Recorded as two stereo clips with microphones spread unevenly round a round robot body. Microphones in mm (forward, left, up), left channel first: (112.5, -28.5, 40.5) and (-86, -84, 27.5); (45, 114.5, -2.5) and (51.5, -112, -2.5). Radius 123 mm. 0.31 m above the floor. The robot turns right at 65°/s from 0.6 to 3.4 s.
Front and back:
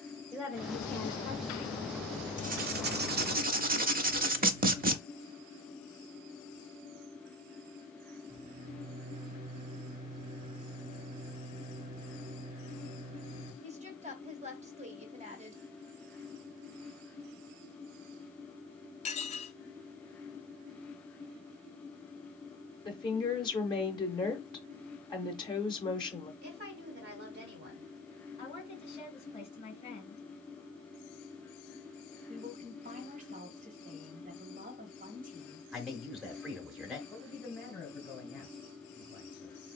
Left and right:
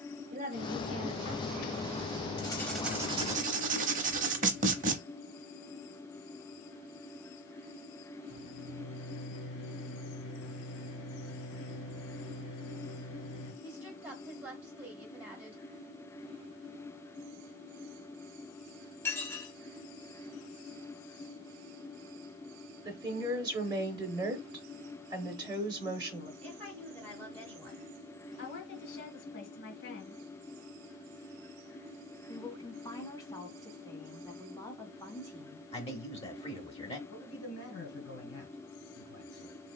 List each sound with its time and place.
0.3 s a woman speaking: 80° right, 1.4 m; by 1.8 s 5° right, 1.4 m
2.4 s writing: 155° left, 0.7 m; by 5.0 s 135° right, 0.7 m
8.3 s a microwave: 150° left, 2.5 m
13.6 s a woman speaking: 165° right, 1.7 m
19.1 s dishes clattering: 25° left, 0.8 m
22.9 s a woman speaking: 40° right, 0.9 m
26.4 s a woman speaking: 170° left, 2 m
28.4 s a woman speaking: 80° left, 1.8 m
32.3 s a woman speaking: 165° left, 1.9 m
35.7 s a man speaking: 115° left, 1.1 m
37.1 s a man speaking: 85° left, 2.5 m